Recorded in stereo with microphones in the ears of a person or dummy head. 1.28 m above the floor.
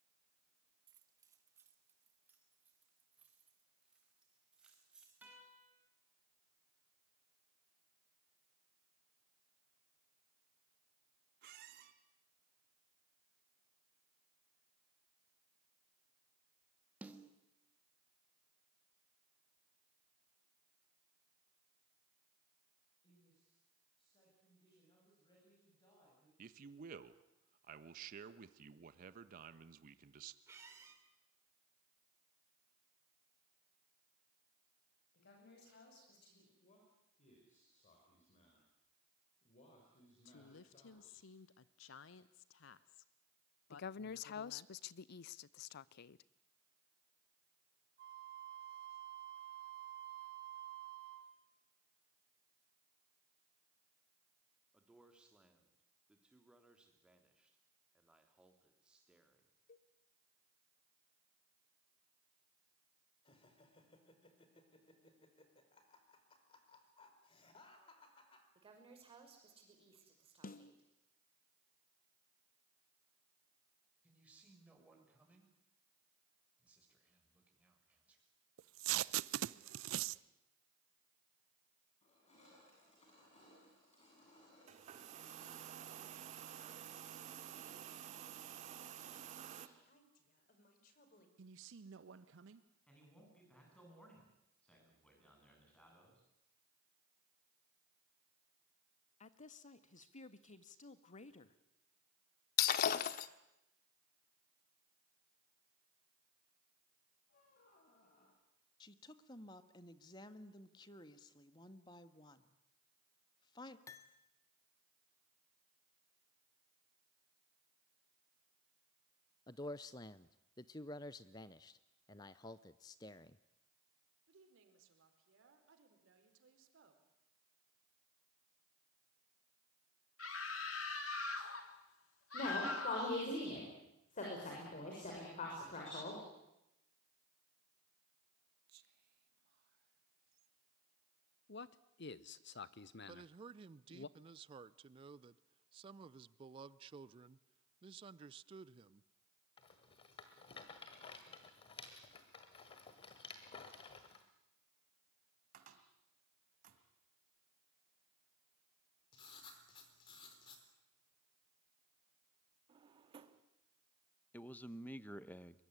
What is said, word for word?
If you will, I will share with you whatever diamonds we can discover. The governor's house is to be... What is Saki's manner? What is To lift him seemed a giant's task. The governor's house was to the east of the stockade. A door slammed. The two runners had vanished, and I halted, staring. The governor's house was to the east of the stockade. Can you see no one coming? And Sister Anne, looking out, answered. Can you see no one coming? And he won't be back till morning, sang the boy down there in the shadows. At this sight, his fear became still greater. She took them up and examined them curiously, one by one. Fine. A door slammed. The two runners had vanished, and I halted, staring. Good evening, Mister LaPierre. I didn't know you till you spoke. No, while he is eating it, said the second boy, stepping across the threshold. What is Saki's manner? But it hurt him deep what? in his heart to know that some of his beloved children misunderstood him. It was a meager egg,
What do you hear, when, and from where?
0.9 s keys jangling: 25° right (ahead or behind), 1.5 m; by 5.1 s centre (ahead or behind), 5 m
5.2 s a guitar: 10° right (ahead or behind), 7 m
11.4 s a squeak: 60° right (ahead or behind), 1.7 m
17.0 s a snare drum: 10° right (ahead or behind), 1.9 m
23.0 s a woman speaking: 30° left (ahead or behind), 7 m
26.4 s a man speaking: 50° right (ahead or behind), 1.2 m
30.5 s a squeak: 15° right (ahead or behind), 3.5 m
35.1 s a woman speaking: 65° left (ahead or behind), 8.5 m
36.6 s a man speaking: 45° left (ahead or behind), 5 m
40.2 s a woman speaking: 85° left, 0.8 m
43.7 s a woman speaking: 65° left (ahead or behind), 0.6 m
48.0 s a flute: 70° right (ahead or behind), 2.5 m
54.7 s a man speaking: 5° right (ahead or behind), 3.5 m
59.7 s a cowbell: 40° left (ahead or behind), 1.2 m
63.2 s laughter: 30° left (ahead or behind), 5 m
68.5 s a woman speaking: 30° right (ahead or behind), 5.5 m
70.4 s a snare drum: 50° left (ahead or behind), 1.0 m
74.0 s a man speaking: 10° right (ahead or behind), 7 m
78.6 s tape being pulled: 85° right, 0.7 m
82.0 s crushing: 40° left (ahead or behind), 8 m
84.7 s a hair dryer: 40° right (ahead or behind), 1.9 m
89.8 s a woman speaking: 50° left (ahead or behind), 5 m
91.4 s a man speaking: 70° right (ahead or behind), 1.3 m
92.9 s a man speaking: 10° left (ahead or behind), 9 m
99.2 s a woman speaking: 45° left (ahead or behind), 1.4 m
102.6 s breaking glass: 45° left (ahead or behind), 1.2 m
107.3 s a squeak: 50° left (ahead or behind), 4.5 m
108.8 s a woman speaking: 25° left (ahead or behind), 1.5 m
113.9 s cutlery clinking: 20° left (ahead or behind), 1.6 m
119.5 s a man speaking: 25° left (ahead or behind), 0.6 m
124.3 s a woman speaking: 80° right, 4.5 m
130.2 s a scream: 85° left, 3 m
132.3 s a woman speaking: 45° left (ahead or behind), 6 m
138.7 s whispering: 60° right (ahead or behind), 1.3 m
141.5 s a man speaking: 60° left (ahead or behind), 0.9 m
143.1 s a man speaking: 30° right (ahead or behind), 0.6 m
149.6 s a rattle: 35° left (ahead or behind), 1.5 m
155.5 s a cupboard door: 50° right (ahead or behind), 2.5 m
159.1 s writing: 30° left (ahead or behind), 4 m
162.7 s a drawer: 30° right (ahead or behind), 1.3 m
164.3 s a man speaking: 10° left (ahead or behind), 0.9 m